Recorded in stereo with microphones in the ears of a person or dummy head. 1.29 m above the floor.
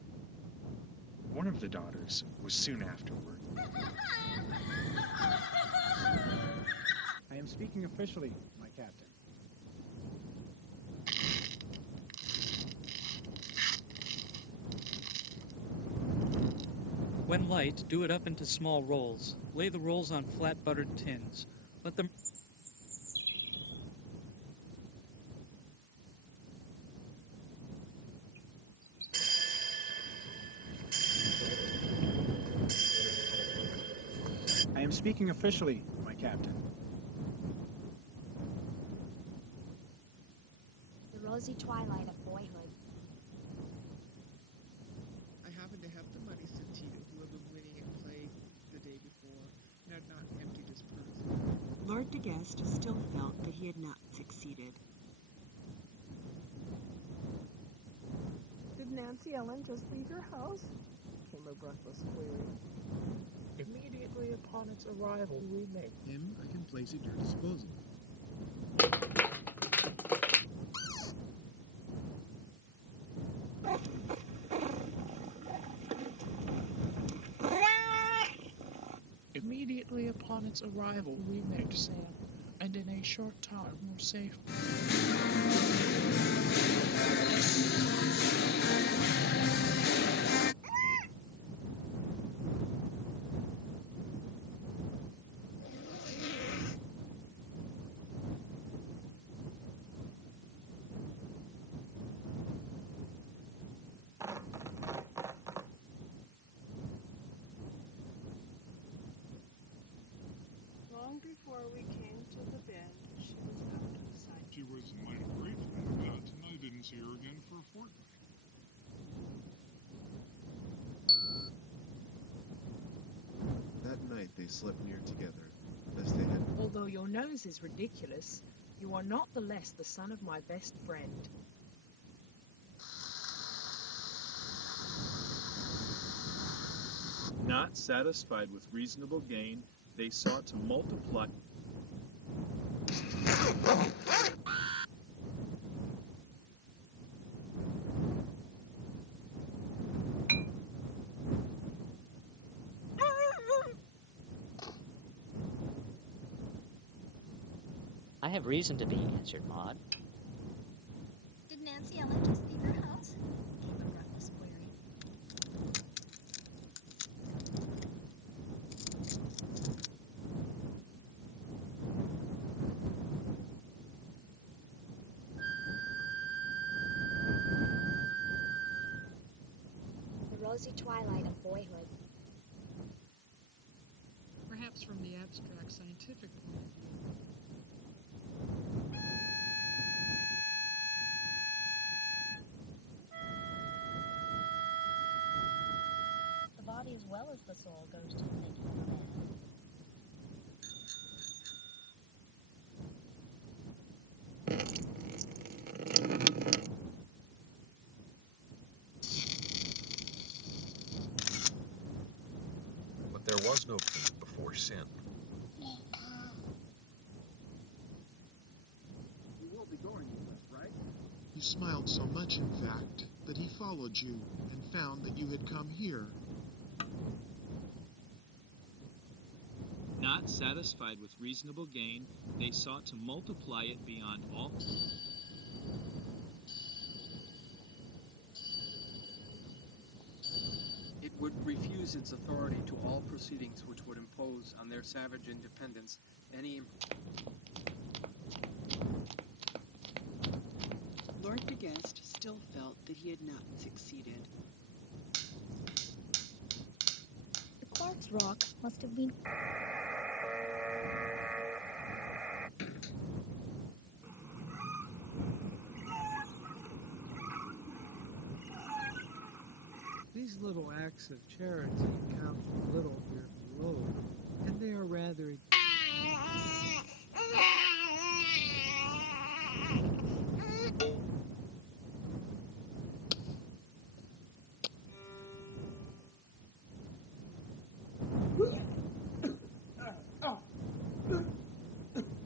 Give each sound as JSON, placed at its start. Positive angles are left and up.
{"t": 1.3, "sound": "a man speaking", "side_deg": 0}
{"t": 3.6, "sound": "laughter", "side_deg": 75}
{"t": 7.3, "sound": "a man speaking", "side_deg": -55}
{"t": 11.1, "sound": "crushing", "side_deg": -50}
{"t": 17.3, "sound": "a man speaking", "side_deg": 45}
{"t": 22.2, "sound": "a bird", "side_deg": -15}
{"t": 29.1, "sound": "a bell", "side_deg": -50}
{"t": 34.8, "sound": "a man speaking", "side_deg": -55}
{"t": 41.1, "sound": "a woman speaking", "side_deg": -85}
{"t": 45.4, "sound": "a woman speaking", "side_deg": -45}
{"t": 51.8, "sound": "a woman speaking", "side_deg": -35}
{"t": 58.8, "sound": "a woman speaking", "side_deg": -15}
{"t": 63.6, "sound": "a woman speaking", "side_deg": -65}
{"t": 66.0, "sound": "a man speaking", "side_deg": 85}
{"t": 68.8, "sound": "a rattle", "side_deg": 10}
{"t": 70.7, "sound": "a cupboard door", "side_deg": 20}
{"t": 73.6, "sound": "a cat meowing", "side_deg": -40}
{"t": 79.3, "sound": "a woman speaking", "side_deg": -55}
{"t": 84.5, "sound": "singing", "side_deg": 50}
{"t": 90.6, "sound": "a baby crying", "side_deg": -45}
{"t": 95.6, "sound": "a zipper", "side_deg": 65}
{"t": 104.2, "sound": "tearing paper", "side_deg": -15}
{"t": 110.9, "sound": "a woman speaking", "side_deg": 50}
{"t": 114.5, "sound": "a man speaking", "side_deg": 55}
{"t": 121.1, "sound": "a bell", "side_deg": 20}
{"t": 123.8, "sound": "a man speaking", "side_deg": 70}
{"t": 126.6, "sound": "a man speaking", "side_deg": 50}
{"t": 132.8, "sound": "sawing", "side_deg": 75}
{"t": 137.4, "sound": "a man speaking", "side_deg": -85}
{"t": 140.3, "sound": "a snare drum", "side_deg": 20}
{"t": 142.9, "sound": "a zipper", "side_deg": 55}
{"t": 144.5, "sound": "an alarm", "side_deg": -30}
{"t": 150.3, "sound": "a clink", "side_deg": -10}
{"t": 153.0, "sound": "a dog barking", "side_deg": 70}
{"t": 154.6, "sound": "a gunshot", "side_deg": 20}
{"t": 158.2, "sound": "a man speaking", "side_deg": -20}
{"t": 159.9, "sound": "a snare drum", "side_deg": -10}
{"t": 161.5, "sound": "a woman speaking", "side_deg": 60}
{"t": 165.0, "sound": "a crack", "side_deg": 65}
{"t": 175.4, "sound": "a flute", "side_deg": -70}
{"t": 180.3, "sound": "a woman speaking", "side_deg": -55}
{"t": 184.5, "sound": "a woman speaking", "side_deg": -55}
{"t": 188.9, "sound": "a violin", "side_deg": 15}
{"t": 193.1, "sound": "a flute", "side_deg": -60}
{"t": 196.6, "sound": "a woman speaking", "side_deg": 30}
{"t": 200.6, "sound": "a bicycle bell", "side_deg": -85}
{"t": 204.5, "sound": "dripping", "side_deg": -50}
{"t": 209.0, "sound": "frying", "side_deg": 65}
{"t": 211.2, "sound": "a camera shutter", "side_deg": 70}
{"t": 213.1, "sound": "a man speaking", "side_deg": -65}
{"t": 215.5, "sound": "a child speaking", "side_deg": 25}
{"t": 219.4, "sound": "a man speaking", "side_deg": 70}
{"t": 221.3, "sound": "a man speaking", "side_deg": 25}
{"t": 226.8, "sound": "tapping", "side_deg": 35}
{"t": 229.9, "sound": "a man speaking", "side_deg": -35}
{"t": 234.6, "sound": "a bell", "side_deg": 25}
{"t": 241.0, "sound": "a man speaking", "side_deg": 80}
{"t": 246.8, "sound": "running footsteps", "side_deg": -35}
{"t": 251.2, "sound": "a woman speaking", "side_deg": 70}
{"t": 255.1, "sound": "a pop", "side_deg": -75}
{"t": 257.6, "sound": "a woman speaking", "side_deg": 45}
{"t": 259.2, "sound": "a buzzer", "side_deg": -5}
{"t": 262.6, "sound": "a door slam", "side_deg": 75}
{"t": 264.0, "sound": "a squeak", "side_deg": -10}
{"t": 270.1, "sound": "a man speaking", "side_deg": -70}
{"t": 275.5, "sound": "a baby crying", "side_deg": 75}
{"t": 280.8, "sound": "a cowbell", "side_deg": 40}
{"t": 283.1, "sound": "hammering", "side_deg": 55}
{"t": 284.9, "sound": "a violin", "side_deg": 15}
{"t": 288.4, "sound": "a shout", "side_deg": 15}